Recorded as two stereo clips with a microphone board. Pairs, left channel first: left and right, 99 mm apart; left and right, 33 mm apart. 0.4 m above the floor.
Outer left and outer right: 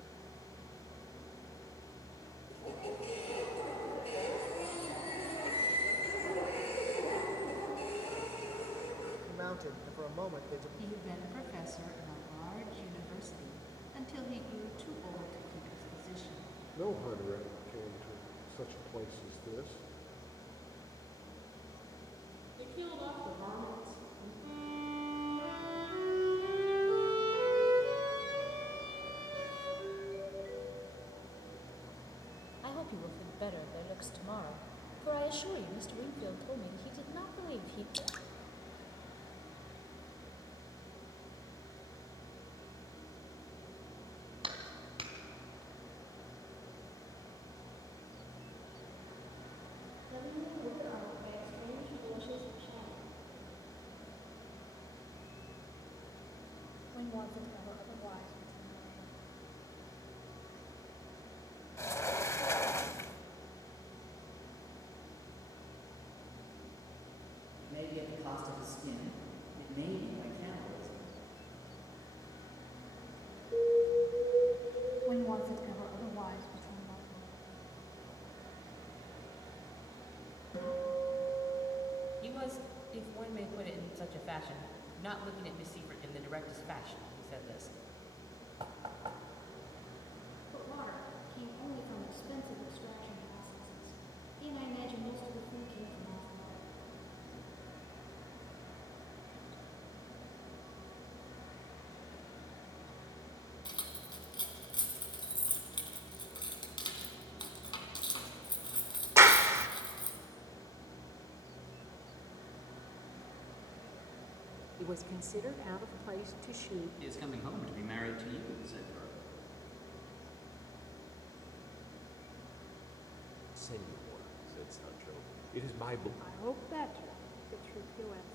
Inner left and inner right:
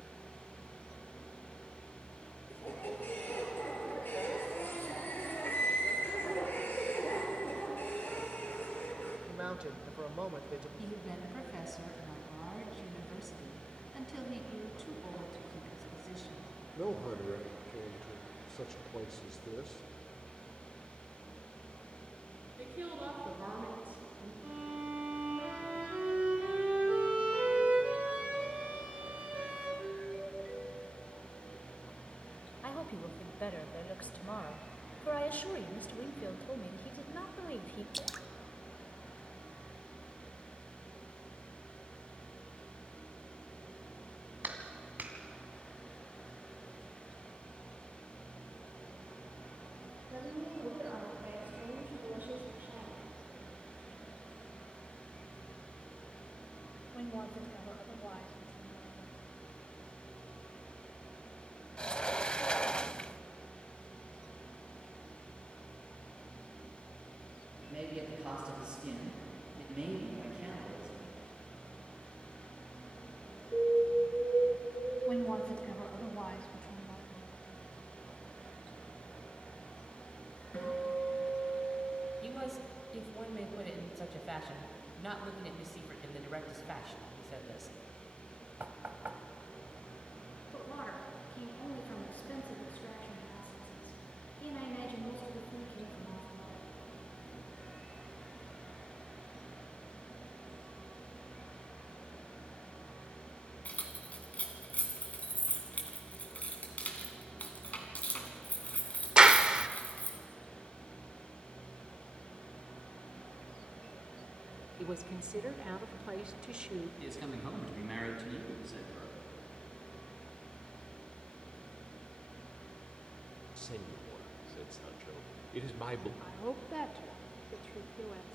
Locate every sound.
2.5 s a squeak: 80° left, 4 m
9.3 s a man speaking: 35° right (ahead or behind), 1.2 m
10.8 s a woman speaking: 5° left (ahead or behind), 3.5 m
16.8 s a man speaking: 15° left (ahead or behind), 1.3 m
22.6 s a woman speaking: 55° right (ahead or behind), 5 m
24.4 s a violin: 50° right (ahead or behind), 5.5 m
29.8 s a doorbell: 5° right (ahead or behind), 4.5 m
32.6 s a woman speaking: 55° left (ahead or behind), 1.2 m
37.9 s dripping: 5° left (ahead or behind), 0.6 m
44.4 s a clap: 65° right (ahead or behind), 2.5 m
50.1 s a woman speaking: 75° right (ahead or behind), 8.5 m
56.9 s a woman speaking: 40° left (ahead or behind), 2.5 m
61.8 s a sliding door: 30° left (ahead or behind), 0.5 m
67.6 s a man speaking: 35° right (ahead or behind), 8 m
73.5 s an alarm: 5° right (ahead or behind), 7.5 m
75.1 s a woman speaking: 35° left (ahead or behind), 2.5 m
80.5 s a guitar: 55° left (ahead or behind), 8 m
82.2 s a man speaking: 5° left (ahead or behind), 2.5 m
88.6 s knocking: 65° right (ahead or behind), 1.6 m
90.5 s a woman speaking: 55° left (ahead or behind), 4.5 m
103.7 s keys jangling: 50° left (ahead or behind), 2.5 m
109.2 s a clap: 25° right (ahead or behind), 0.8 m
114.8 s a woman speaking: 30° right (ahead or behind), 1.1 m
117.0 s a man speaking: 5° right (ahead or behind), 3.5 m
123.6 s a man speaking: 30° left (ahead or behind), 0.9 m
126.2 s a woman speaking: 20° left (ahead or behind), 0.8 m